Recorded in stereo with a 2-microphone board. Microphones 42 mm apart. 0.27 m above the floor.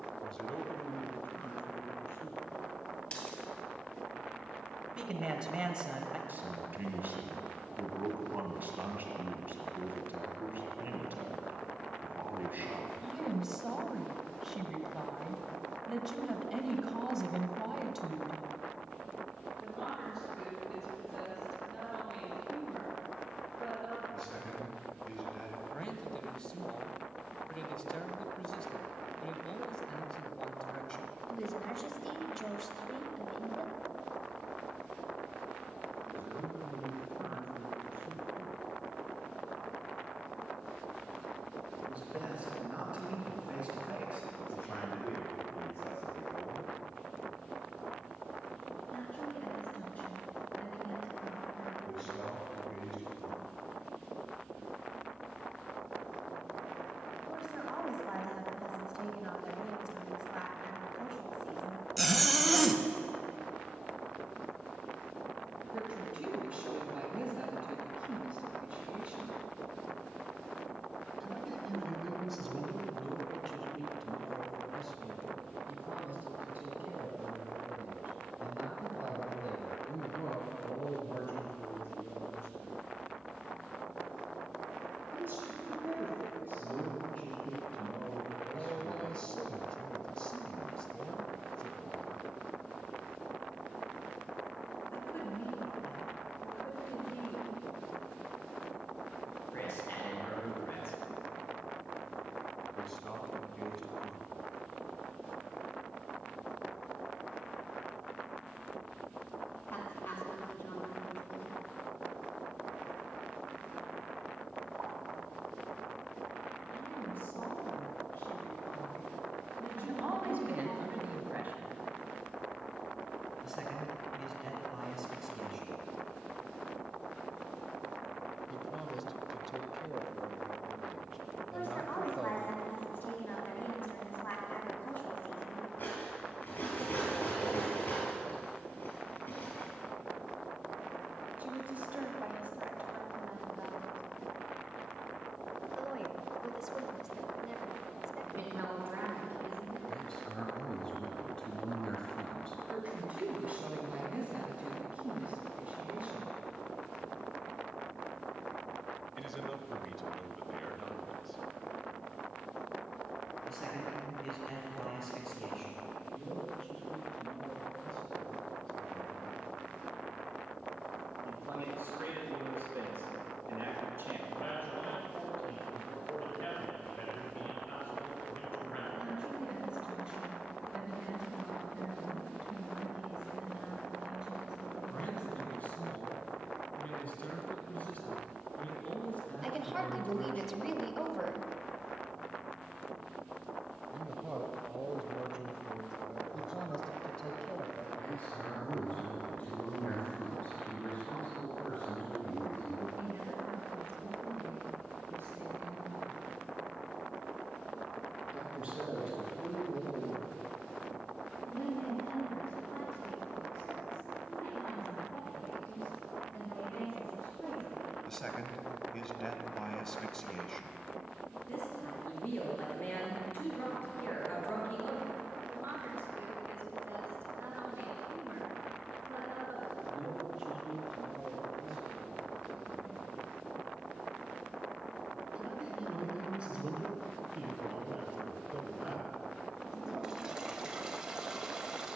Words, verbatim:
Speaking man-to-man, son, I Simultaneously, there broke upon the astonished ears of both attackers and attacker a volley of shouts. I am sorry, she replied, that you have any cause of inquietude. The modern spook is possessed not only of humor, but of... The second is that... Granted it is small, but it is terribly persistent, and it always acts in one direction. To His Majesty George the Third of England. Is everybody returned from the pursuit? It was best not to meet them face to face. What's he trying to do? Be excessively bold? Naturally, at this junction, I began to think... They stopped and gazed apart. Of course, we're always glad to have the peasants taken off their hands during the slack agricultural season. Gertrude, too, is showing by his attitude the keenest appreciation. Can I get you anything, Missus Wendell? No pictures meet tomorrow for escorting. He promises to take care of them before the village, and not neglect them later. In the book, the old merchant affords a young escort. Let's check the weather, boys. No pictures meet tomorrow for escorting. Oh, I say, joy to see you, Miss Thorne, said the latter. I couldn't mean it, Dad. I couldn't indeed. Chris added her regrets. They stopped and gazed apart. Patsy asked Uncle John uncordially. I am sorry, she replied, that you have always been under the impression. The second is death by asphyxiation. He promised to take care of her in her old age. Of course, we're always glad to have the peasants taken off their hands during the slack agricultural season. She was disturbed by his threat to run from them in battle. The lawyer, with a swiftness that could never have been expected. A bit melodramatic, isn't it? Babes aren't always willing to loan their funds. Gertrude, too, is showing by his attitude the keenest appreciation. It is enough for me to know that they are diamonds. The second is death by asphyxiation. No pictures meet tomorrow for escorting, said the man. He flung it straight at Willow's face and acted chanting. On July fourteenth, it was reported everybody had been beaten hospital according to record. Naturally, at this juncture, I began to draw a parallel between my cases and that of the ancient historical... Granted it is small, but it is terribly persistent, and it always acts... I can hardly believe it's really over. In the hut, always marching towards the young escort. He promised to take care of her. Babes are always willing to loan their funds to responsible persons within reason. A never outgrowth open day would stay in the heart. Doctor said I was completely able to work. If anything Penrose would like to do for public service, he might find some better way to do so than by advancing such crazy ideas. The second is death by asphyxiation. This time he reeled like a man too drunk to hear how drunk he looked. The modern spook is possessed not only of humor, but of... No pictures meet tomorrow for escorting, said the man. Can I get you anything, Missus Wendell? He inquired after a double bath. What?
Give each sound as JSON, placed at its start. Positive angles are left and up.
{"t": 0.2, "sound": "a man speaking", "side_deg": 10, "distance_m": 1.0}
{"t": 3.1, "sound": "a dropped coin", "side_deg": 30, "distance_m": 2.0}
{"t": 5.0, "sound": "a man speaking", "side_deg": -25, "distance_m": 1.0}
{"t": 6.3, "sound": "a man speaking", "side_deg": -50, "distance_m": 1.6}
{"t": 13.0, "sound": "a woman speaking", "side_deg": -10, "distance_m": 1.2}
{"t": 19.6, "sound": "a woman speaking", "side_deg": 0, "distance_m": 5.0}
{"t": 24.1, "sound": "a man speaking", "side_deg": 10, "distance_m": 3.5}
{"t": 25.7, "sound": "a man speaking", "side_deg": 20, "distance_m": 1.2}
{"t": 31.3, "sound": "a woman speaking", "side_deg": 5, "distance_m": 1.2}
{"t": 36.1, "sound": "a man speaking", "side_deg": -55, "distance_m": 3.0}
{"t": 41.8, "sound": "a man speaking", "side_deg": -30, "distance_m": 3.5}
{"t": 44.3, "sound": "a man speaking", "side_deg": 80, "distance_m": 5.5}
{"t": 48.9, "sound": "a woman speaking", "side_deg": 35, "distance_m": 3.5}
{"t": 51.9, "sound": "a man speaking", "side_deg": 10, "distance_m": 4.5}
{"t": 57.3, "sound": "a woman speaking", "side_deg": -20, "distance_m": 1.4}
{"t": 62.0, "sound": "a zipper", "side_deg": 0, "distance_m": 0.8}
{"t": 65.7, "sound": "a woman speaking", "side_deg": -30, "distance_m": 1.6}
{"t": 71.2, "sound": "a man speaking", "side_deg": -5, "distance_m": 1.7}
{"t": 72.9, "sound": "a man speaking", "side_deg": 5, "distance_m": 2.0}
{"t": 75.7, "sound": "a man speaking", "side_deg": -45, "distance_m": 2.5}
{"t": 79.9, "sound": "a man speaking", "side_deg": 70, "distance_m": 3.0}
{"t": 85.1, "sound": "a woman speaking", "side_deg": -55, "distance_m": 2.5}
{"t": 86.6, "sound": "a man speaking", "side_deg": 35, "distance_m": 4.5}
{"t": 88.5, "sound": "a man speaking", "side_deg": 25, "distance_m": 1.1}
{"t": 94.9, "sound": "a woman speaking", "side_deg": 65, "distance_m": 3.0}
{"t": 99.5, "sound": "a man speaking", "side_deg": 70, "distance_m": 3.5}
{"t": 102.8, "sound": "a man speaking", "side_deg": 10, "distance_m": 2.0}
{"t": 109.7, "sound": "a woman speaking", "side_deg": 60, "distance_m": 2.0}
{"t": 114.8, "sound": "a pop", "side_deg": -75, "distance_m": 2.0}
{"t": 116.7, "sound": "a woman speaking", "side_deg": 55, "distance_m": 2.5}
{"t": 119.8, "sound": "a man speaking", "side_deg": -45, "distance_m": 1.9}
{"t": 123.4, "sound": "a man speaking", "side_deg": -10, "distance_m": 1.9}
{"t": 128.5, "sound": "a man speaking", "side_deg": -5, "distance_m": 0.9}
{"t": 131.5, "sound": "a woman speaking", "side_deg": 50, "distance_m": 2.5}
{"t": 135.8, "sound": "cutlery clinking", "side_deg": 50, "distance_m": 4.0}
{"t": 141.4, "sound": "a woman speaking", "side_deg": -40, "distance_m": 1.7}
{"t": 145.8, "sound": "a woman speaking", "side_deg": -15, "distance_m": 0.9}
{"t": 148.2, "sound": "a woman speaking", "side_deg": -60, "distance_m": 3.0}
{"t": 149.9, "sound": "a man speaking", "side_deg": 20, "distance_m": 1.0}
{"t": 152.7, "sound": "a woman speaking", "side_deg": -35, "distance_m": 2.5}
{"t": 159.2, "sound": "a man speaking", "side_deg": 0, "distance_m": 1.0}
{"t": 163.5, "sound": "a man speaking", "side_deg": 10, "distance_m": 5.0}
{"t": 166.1, "sound": "a man speaking", "side_deg": 20, "distance_m": 4.0}
{"t": 171.2, "sound": "a man speaking", "side_deg": -60, "distance_m": 3.0}
{"t": 174.3, "sound": "a man speaking", "side_deg": 55, "distance_m": 4.0}
{"t": 178.9, "sound": "a woman speaking", "side_deg": -20, "distance_m": 5.0}
{"t": 184.9, "sound": "a man speaking", "side_deg": 40, "distance_m": 3.0}
{"t": 189.4, "sound": "a woman speaking", "side_deg": -5, "distance_m": 1.2}
{"t": 193.9, "sound": "a man speaking", "side_deg": -20, "distance_m": 1.3}
{"t": 196.3, "sound": "a man speaking", "side_deg": 20, "distance_m": 1.0}
{"t": 198.0, "sound": "a man speaking", "side_deg": 45, "distance_m": 3.0}
{"t": 203.0, "sound": "a woman speaking", "side_deg": -65, "distance_m": 3.0}
{"t": 208.3, "sound": "a man speaking", "side_deg": -25, "distance_m": 4.0}
{"t": 211.3, "sound": "a woman speaking", "side_deg": 70, "distance_m": 4.5}
{"t": 218.1, "sound": "a man speaking", "side_deg": 10, "distance_m": 1.1}
{"t": 221.5, "sound": "a woman speaking", "side_deg": 50, "distance_m": 4.5}
{"t": 225.5, "sound": "a woman speaking", "side_deg": -65, "distance_m": 2.5}
{"t": 229.9, "sound": "a man speaking", "side_deg": -5, "distance_m": 5.0}
{"t": 235.3, "sound": "a man speaking", "side_deg": -25, "distance_m": 3.0}
{"t": 239.6, "sound": "a toilet flushing", "side_deg": -20, "distance_m": 1.1}